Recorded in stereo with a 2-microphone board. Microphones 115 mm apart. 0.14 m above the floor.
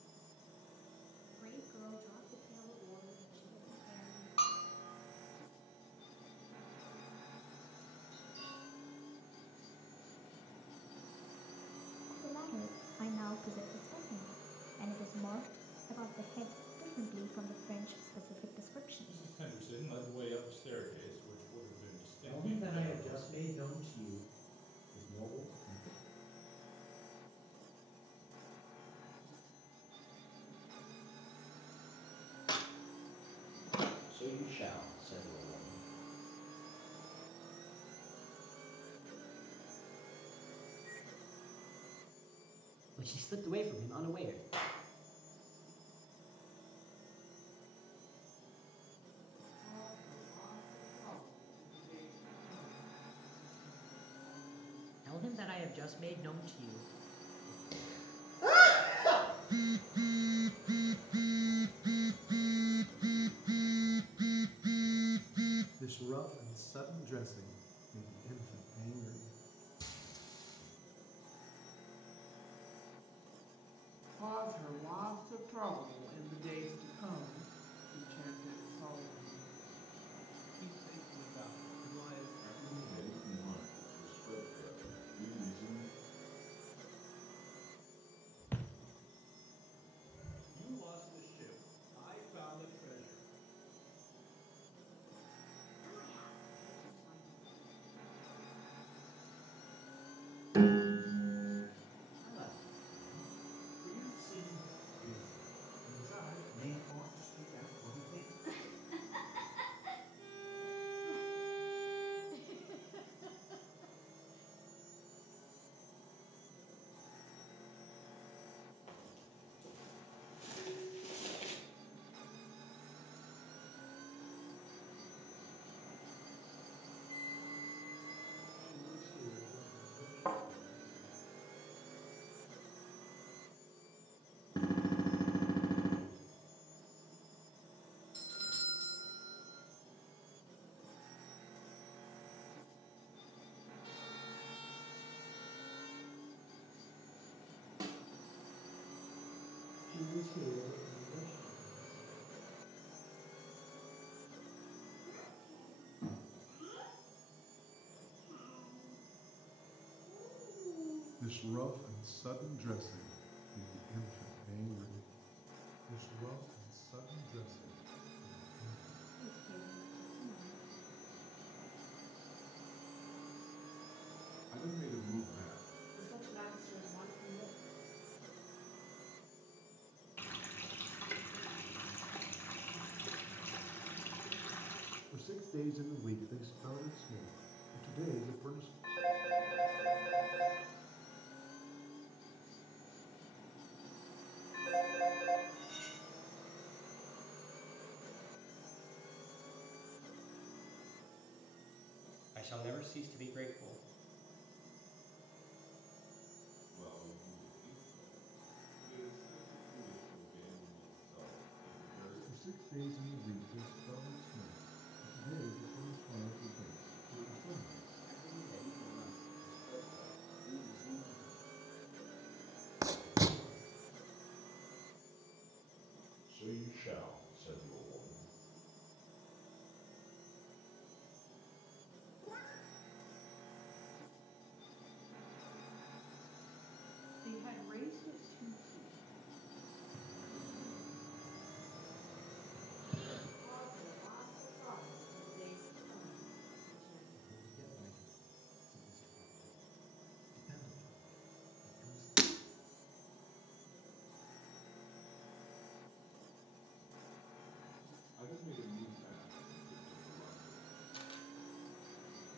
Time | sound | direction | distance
1.2 | a woman speaking | 10° left (ahead or behind) | 1.7 m
4.4 | a bell | 55° left (ahead or behind) | 0.8 m
8.1 | cutlery clinking | 75° left (ahead or behind) | 5 m
12.1 | a woman speaking | 20° left (ahead or behind) | 1.2 m
19.1 | a man speaking | 70° left (ahead or behind) | 3.5 m
22.2 | a man speaking | 60° left (ahead or behind) | 2 m
25.9 | a snare drum | 75° left (ahead or behind) | 3.5 m
32.5 | a crack | 40° left (ahead or behind) | 1.1 m
34.1 | a man speaking | 65° left (ahead or behind) | 4 m
40.8 | a microwave | 60° left (ahead or behind) | 5 m
43.0 | a man speaking | 10° right (ahead or behind) | 1.2 m
44.5 | a clap | 50° left (ahead or behind) | 2.5 m
49.6 | a woman speaking | 20° left (ahead or behind) | 2.5 m
55.0 | a man speaking | 5° right (ahead or behind) | 1.3 m
57.7 | laughter | 35° left (ahead or behind) | 3 m
59.2 | a phone buzzing | 35° right (ahead or behind) | 0.5 m
65.8 | a man speaking | 20° left (ahead or behind) | 1.4 m
69.8 | frying | 35° left (ahead or behind) | 1.1 m
74.2 | a woman speaking | 15° right (ahead or behind) | 1.7 m
80.5 | a man speaking | 25° left (ahead or behind) | 1.2 m
82.4 | a man speaking | 45° left (ahead or behind) | 6 m
84.8 | a thud | 15° left (ahead or behind) | 0.6 m
90.5 | a man speaking | 25° left (ahead or behind) | 2.5 m
95.8 | a woman speaking | 30° left (ahead or behind) | 3 m
100.5 | a piano | 30° right (ahead or behind) | 1.7 m
102.2 | a man speaking | 75° left (ahead or behind) | 6 m
108.4 | a giggle | 80° left | 3.5 m
110.2 | a violin | 30° left (ahead or behind) | 2.5 m
112.3 | a giggle | 35° left (ahead or behind) | 1.9 m
118.9 | footsteps | 85° left | 5 m
120.6 | dishes clattering | 35° left (ahead or behind) | 3 m
127.1 | a flute | 40° left (ahead or behind) | 1.0 m
128.6 | a man speaking | 65° left (ahead or behind) | 6 m
130.2 | a thud | 25° left (ahead or behind) | 2.5 m
134.6 | a gunshot | 35° left (ahead or behind) | 1.5 m
138.1 | a doorbell | 45° left (ahead or behind) | 3 m
143.8 | a trumpet | 50° left (ahead or behind) | 1.6 m
147.8 | a snare drum | 35° right (ahead or behind) | 1.4 m
149.8 | a man speaking | 60° left (ahead or behind) | 4.5 m
155.1 | a child speaking | 80° left | 6 m
161.2 | a man speaking | 10° right (ahead or behind) | 1.1 m
165.9 | a man speaking | 25° right (ahead or behind) | 1.3 m
169.2 | a woman speaking | 45° left (ahead or behind) | 3 m
174.5 | a man speaking | 20° left (ahead or behind) | 1.6 m
175.9 | a woman speaking | 70° left (ahead or behind) | 4.5 m
180.2 | a running tap | 20° left (ahead or behind) | 0.7 m
185.1 | a man speaking | 15° right (ahead or behind) | 1.2 m
188.8 | a phone ringing | 40° left (ahead or behind) | 3.5 m
195.5 | cutlery clinking | centre (ahead or behind) | 0.7 m
202.3 | a man speaking | 15° left (ahead or behind) | 2.5 m
206.7 | a man speaking | 65° left (ahead or behind) | 4.5 m
212.3 | a man speaking | 20° right (ahead or behind) | 1.3 m
218.1 | a man speaking | 30° left (ahead or behind) | 1.9 m
222.8 | writing | 30° right (ahead or behind) | 0.6 m
226.3 | a man speaking | 50° left (ahead or behind) | 6 m
232.2 | a cat meowing | 25° left (ahead or behind) | 0.7 m
237.2 | a woman speaking | 20° right (ahead or behind) | 1.3 m
239.9 | breathing | 5° right (ahead or behind) | 0.8 m
243.4 | a woman speaking | 65° left (ahead or behind) | 6.5 m
247.2 | a man speaking | 15° left (ahead or behind) | 3 m
252.2 | breaking glass | 5° right (ahead or behind) | 0.9 m
258.2 | a man speaking | 45° left (ahead or behind) | 4 m
260.9 | a camera shutter | 50° left (ahead or behind) | 1.1 m